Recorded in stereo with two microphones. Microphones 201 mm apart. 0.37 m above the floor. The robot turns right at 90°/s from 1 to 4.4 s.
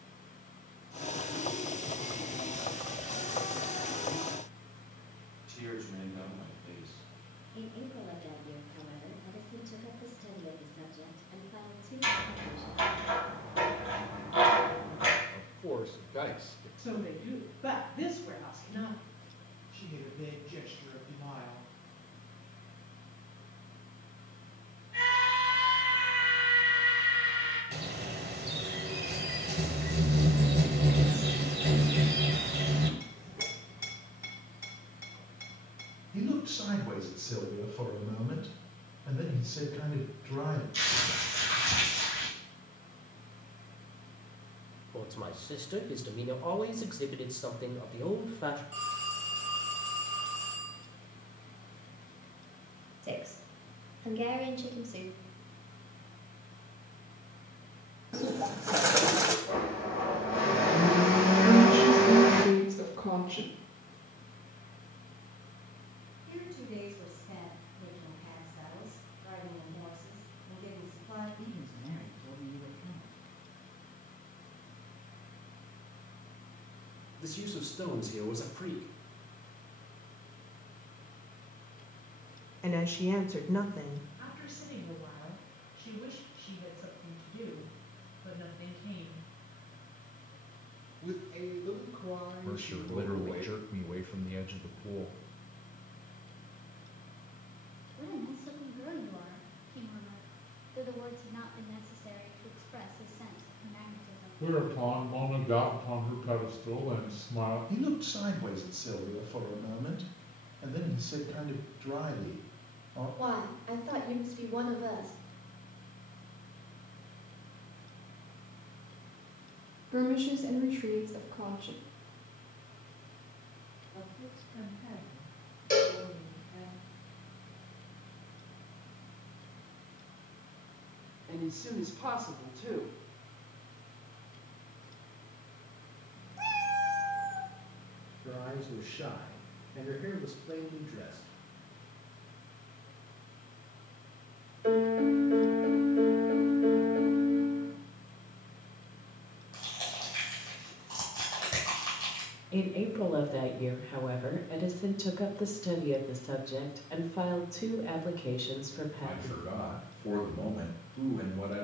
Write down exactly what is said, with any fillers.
Tears ran down my face. In April of that year, however, Edison took up the study of the subject and filed two applications. Of course, Geiss. So they do. But this warehouse cannot. She made a vague gesture of denial. He looked sideways at Sylvia for a moment, and then he said kind of dryly, "Well, to my sister, his demeanor always exhibited something of the old-fashioned..." Six. Hungarian chicken soup. Anxious instincts of conscience. Here two days were spent making pad saddles, riding in horses, and getting supplies. Even Mary told me you were coming. This use of stones here was a freak. And as she answered nothing, after sitting a while, she wished she had something to do, but nothing came. With a little cry, Mercer literally jerked me away from the edge of the pool. What a nice-looking girl you are, he murmured, though the words had not been necessary to express his sense of her magnetism. Whereupon Mona got upon her pedestal and smiled. He looked sideways at Sylvia for a moment, and then he said kind of dryly, oh, "Why, I thought you must be one of us." Skirmishes and retreats of conscience. A fit companion, and... and as soon as possible, too. Her eyes were shy, and her hair was plainly dressed. In April of that year, however, Edison took up the study of the subject and filed two applications for patent. I forgot, for the moment, who and what I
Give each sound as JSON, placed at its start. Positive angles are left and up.
{"t": 5.4, "sound": "a man speaking", "side_deg": -5, "distance_m": 2.0}
{"t": 7.5, "sound": "a woman speaking", "side_deg": 65, "distance_m": 4.0}
{"t": 12.0, "sound": "scissors", "side_deg": 85, "distance_m": 2.5}
{"t": 15.3, "sound": "a man speaking", "side_deg": 25, "distance_m": 0.9}
{"t": 16.8, "sound": "a woman speaking", "side_deg": 60, "distance_m": 4.0}
{"t": 19.7, "sound": "a man speaking", "side_deg": 40, "distance_m": 2.5}
{"t": 24.9, "sound": "a scream", "side_deg": 65, "distance_m": 3.0}
{"t": 27.7, "sound": "a bird", "side_deg": -55, "distance_m": 1.1}
{"t": 33.0, "sound": "a clink", "side_deg": -15, "distance_m": 2.0}
{"t": 36.1, "sound": "a man speaking", "side_deg": 5, "distance_m": 2.5}
{"t": 40.7, "sound": "crumpling", "side_deg": 35, "distance_m": 4.0}
{"t": 44.9, "sound": "a man speaking", "side_deg": 20, "distance_m": 0.8}
{"t": 48.7, "sound": "a phone ringing", "side_deg": 75, "distance_m": 2.0}
{"t": 53.0, "sound": "a woman speaking", "side_deg": -35, "distance_m": 1.2}
{"t": 58.1, "sound": "a bird", "side_deg": -15, "distance_m": 0.8}
{"t": 59.5, "sound": "a blender", "side_deg": 80, "distance_m": 2.5}
{"t": 61.4, "sound": "a woman speaking", "side_deg": 70, "distance_m": 3.0}
{"t": 66.3, "sound": "a woman speaking", "side_deg": 55, "distance_m": 2.5}
{"t": 71.4, "sound": "a man speaking", "side_deg": 45, "distance_m": 4.5}
{"t": 77.2, "sound": "a man speaking", "side_deg": 15, "distance_m": 1.4}
{"t": 82.6, "sound": "a woman speaking", "side_deg": 10, "distance_m": 0.9}
{"t": 84.2, "sound": "a woman speaking", "side_deg": 60, "distance_m": 2.0}
{"t": 91.0, "sound": "a man speaking", "side_deg": 35, "distance_m": 2.5}
{"t": 92.4, "sound": "a man speaking", "side_deg": 10, "distance_m": 1.0}
{"t": 98.0, "sound": "a woman speaking", "side_deg": 10, "distance_m": 1.7}
{"t": 104.4, "sound": "a man speaking", "side_deg": 35, "distance_m": 1.3}
{"t": 107.7, "sound": "a man speaking", "side_deg": -25, "distance_m": 1.6}
{"t": 113.2, "sound": "a woman speaking", "side_deg": -45, "distance_m": 1.8}
{"t": 119.9, "sound": "a woman speaking", "side_deg": -40, "distance_m": 1.4}
{"t": 123.9, "sound": "a woman speaking", "side_deg": 60, "distance_m": 4.5}
{"t": 125.7, "sound": "a cowbell", "side_deg": 40, "distance_m": 1.9}
{"t": 131.3, "sound": "a woman speaking", "side_deg": -10, "distance_m": 1.1}
{"t": 136.4, "sound": "a cat meowing", "side_deg": -15, "distance_m": 0.7}
{"t": 138.2, "sound": "a man speaking", "side_deg": 70, "distance_m": 4.5}
{"t": 144.6, "sound": "a piano", "side_deg": -45, "distance_m": 1.4}
{"t": 149.5, "sound": "crushing", "side_deg": 40, "distance_m": 3.5}
{"t": 152.5, "sound": "a woman speaking", "side_deg": 15, "distance_m": 1.2}
{"t": 159.0, "sound": "a man speaking", "side_deg": 75, "distance_m": 4.0}